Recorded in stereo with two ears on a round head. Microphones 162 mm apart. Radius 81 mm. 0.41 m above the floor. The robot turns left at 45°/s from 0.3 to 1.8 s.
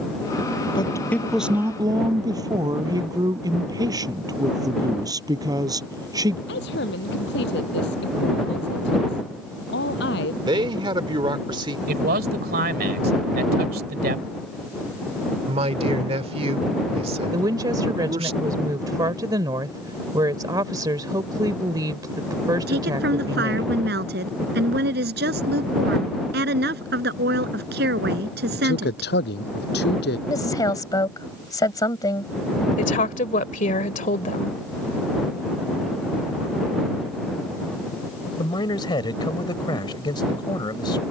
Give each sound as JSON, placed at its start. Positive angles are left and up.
{"t": 0.8, "sound": "a woman speaking", "azimuth_deg": 25}
{"t": 6.5, "sound": "a woman speaking", "side_deg": 65}
{"t": 10.4, "sound": "a man speaking", "side_deg": -25}
{"t": 11.9, "sound": "a man speaking", "side_deg": -55}
{"t": 15.4, "sound": "a man speaking", "side_deg": -35}
{"t": 17.3, "sound": "a woman speaking", "side_deg": -25}
{"t": 22.7, "sound": "a woman speaking", "side_deg": -60}
{"t": 28.5, "sound": "a man speaking", "side_deg": 60}
{"t": 30.3, "sound": "a woman speaking", "side_deg": 20}
{"t": 32.8, "sound": "a woman speaking", "side_deg": 45}
{"t": 38.4, "sound": "a man speaking", "side_deg": 25}